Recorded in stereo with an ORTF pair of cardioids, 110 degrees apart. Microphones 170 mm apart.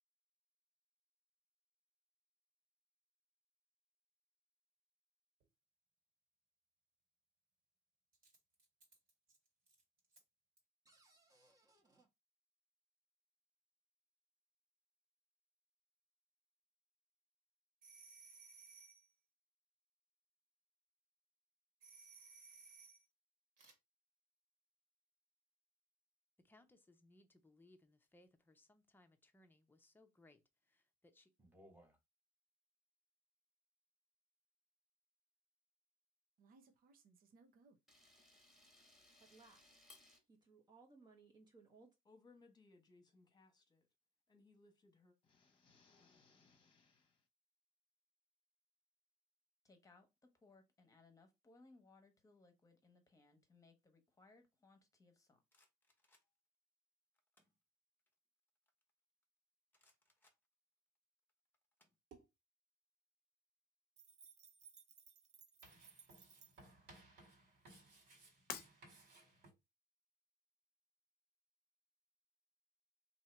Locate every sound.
5.4 s a dropped coin: 65° right, 2.0 m
10.8 s a cupboard door: 20° right, 1.0 m
17.8 s a doorbell: 60° right, 1.8 m
23.6 s a camera shutter: 55° right, 1.7 m
26.4 s a woman speaking: 10° left, 0.7 m
31.4 s a man speaking: 10° right, 1.5 m
36.4 s a woman speaking: 60° right, 0.8 m
37.9 s a camera shutter: straight ahead, 1.4 m
39.2 s a woman speaking: 25° right, 0.9 m
42.0 s a woman speaking: 25° left, 1.1 m
45.2 s an explosion: 30° left, 1.0 m
49.6 s a woman speaking: 20° left, 1.1 m
55.5 s a rattle: 10° left, 0.9 m
62.1 s dishes clattering: 60° right, 1.6 m
64.0 s keys jangling: 45° right, 0.7 m
65.6 s writing: 70° right, 2.0 m
68.5 s breaking glass: 65° left, 0.7 m